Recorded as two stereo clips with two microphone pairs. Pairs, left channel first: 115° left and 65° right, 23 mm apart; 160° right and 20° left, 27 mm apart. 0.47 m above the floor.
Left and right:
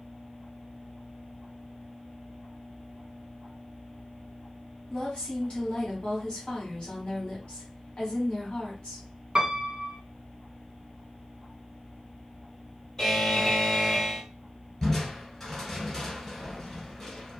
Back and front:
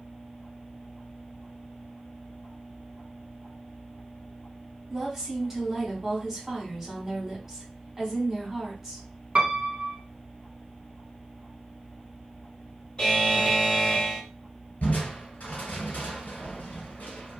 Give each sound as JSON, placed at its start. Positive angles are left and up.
{"t": 4.9, "sound": "a woman speaking", "azimuth_deg": 90, "distance_m": 1.5}
{"t": 9.3, "sound": "a piano", "azimuth_deg": -20, "distance_m": 0.5}
{"t": 13.0, "sound": "a buzzer", "azimuth_deg": 170, "distance_m": 1.5}
{"t": 14.8, "sound": "crushing", "azimuth_deg": -175, "distance_m": 1.3}